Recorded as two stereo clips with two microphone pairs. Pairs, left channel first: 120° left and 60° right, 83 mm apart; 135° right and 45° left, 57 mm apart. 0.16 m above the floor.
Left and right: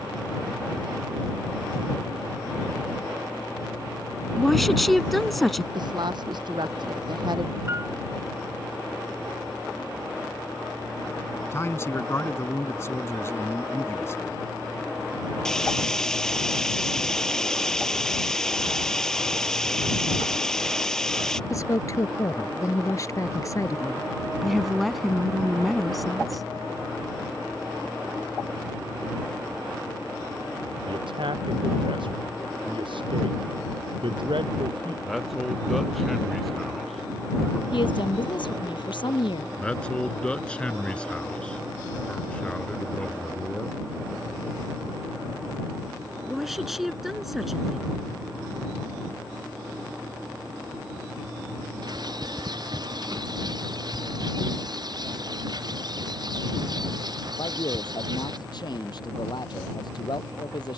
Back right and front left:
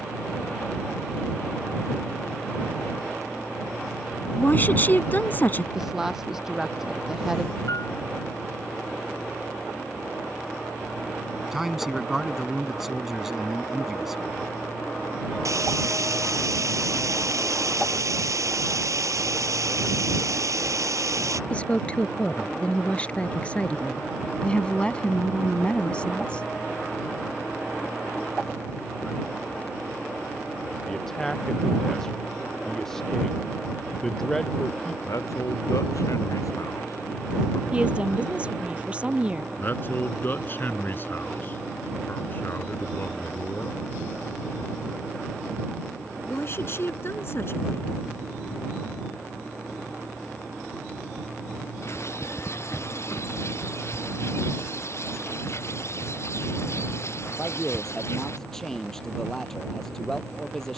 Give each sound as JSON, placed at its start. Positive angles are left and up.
{"t": 4.4, "sound": "a woman speaking", "azimuth_deg": -155}
{"t": 5.7, "sound": "a woman speaking", "azimuth_deg": -35}
{"t": 7.7, "sound": "a piano", "azimuth_deg": -120}
{"t": 11.5, "sound": "a man speaking", "azimuth_deg": 130}
{"t": 15.4, "sound": "frying", "azimuth_deg": 35}
{"t": 21.5, "sound": "a woman speaking", "azimuth_deg": 160}
{"t": 24.4, "sound": "a woman speaking", "azimuth_deg": -145}
{"t": 30.9, "sound": "a man speaking", "azimuth_deg": -50}
{"t": 35.0, "sound": "a man speaking", "azimuth_deg": -155}
{"t": 37.7, "sound": "a woman speaking", "azimuth_deg": 115}
{"t": 39.6, "sound": "a man speaking", "azimuth_deg": -170}
{"t": 46.2, "sound": "a woman speaking", "azimuth_deg": -145}
{"t": 51.8, "sound": "a bird", "azimuth_deg": -95}
{"t": 57.4, "sound": "a man speaking", "azimuth_deg": 145}